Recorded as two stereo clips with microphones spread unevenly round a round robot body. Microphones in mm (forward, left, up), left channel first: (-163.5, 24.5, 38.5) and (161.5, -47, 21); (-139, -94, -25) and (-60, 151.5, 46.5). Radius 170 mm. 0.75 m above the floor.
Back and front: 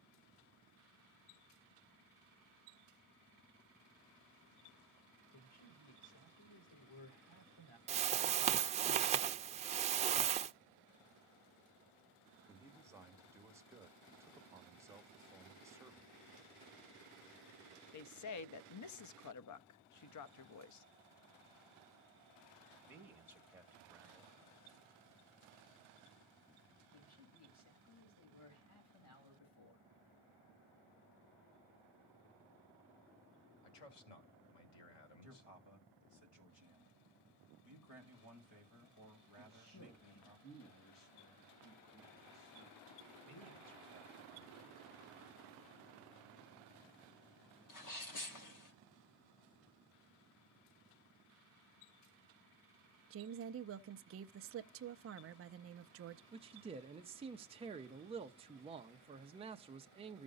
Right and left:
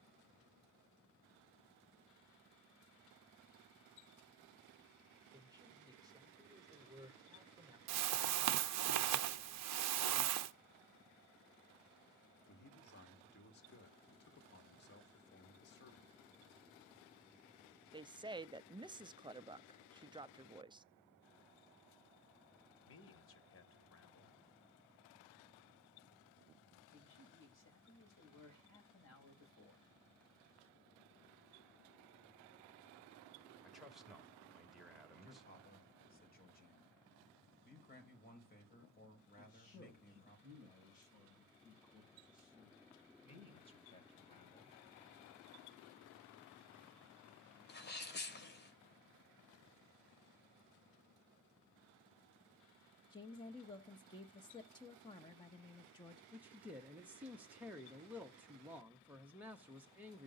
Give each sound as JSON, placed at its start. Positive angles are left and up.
{"t": 5.3, "sound": "a man speaking", "azimuth_deg": 155, "distance_m": 3.0}
{"t": 7.9, "sound": "a whoosh", "azimuth_deg": 50, "distance_m": 0.5}
{"t": 12.5, "sound": "a man speaking", "azimuth_deg": -90, "distance_m": 1.5}
{"t": 17.9, "sound": "a woman speaking", "azimuth_deg": 160, "distance_m": 0.6}
{"t": 22.9, "sound": "a man speaking", "azimuth_deg": -95, "distance_m": 1.7}
{"t": 26.9, "sound": "a man speaking", "azimuth_deg": -145, "distance_m": 5.0}
{"t": 33.6, "sound": "a man speaking", "azimuth_deg": 165, "distance_m": 2.5}
{"t": 35.2, "sound": "a man speaking", "azimuth_deg": -155, "distance_m": 5.0}
{"t": 39.4, "sound": "a man speaking", "azimuth_deg": -165, "distance_m": 5.0}
{"t": 43.2, "sound": "a man speaking", "azimuth_deg": -175, "distance_m": 4.0}
{"t": 47.7, "sound": "a sneeze", "azimuth_deg": -155, "distance_m": 3.0}
{"t": 53.1, "sound": "a woman speaking", "azimuth_deg": -50, "distance_m": 0.6}
{"t": 56.3, "sound": "a man speaking", "azimuth_deg": -45, "distance_m": 0.6}